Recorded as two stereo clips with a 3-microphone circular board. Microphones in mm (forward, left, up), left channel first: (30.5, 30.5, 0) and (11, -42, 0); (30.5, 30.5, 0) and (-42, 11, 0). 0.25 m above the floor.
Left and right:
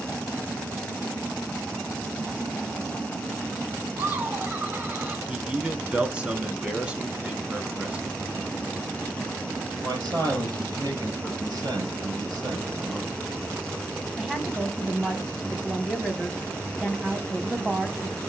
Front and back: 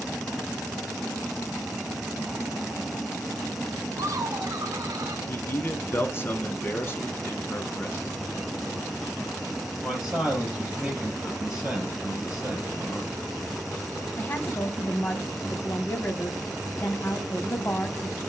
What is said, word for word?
He even felt some embarrassment in her presence. My silence was taken for consent from the second month. I had to go through the mud to the Columbia River, then out over the bar to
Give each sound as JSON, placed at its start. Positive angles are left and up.
{"t": 4.0, "sound": "laughter", "azimuth_deg": -155, "distance_m": 1.8}
{"t": 5.3, "sound": "a man speaking", "azimuth_deg": -35, "distance_m": 1.8}
{"t": 9.8, "sound": "a man speaking", "azimuth_deg": -85, "distance_m": 4.5}
{"t": 14.2, "sound": "a woman speaking", "azimuth_deg": -25, "distance_m": 1.6}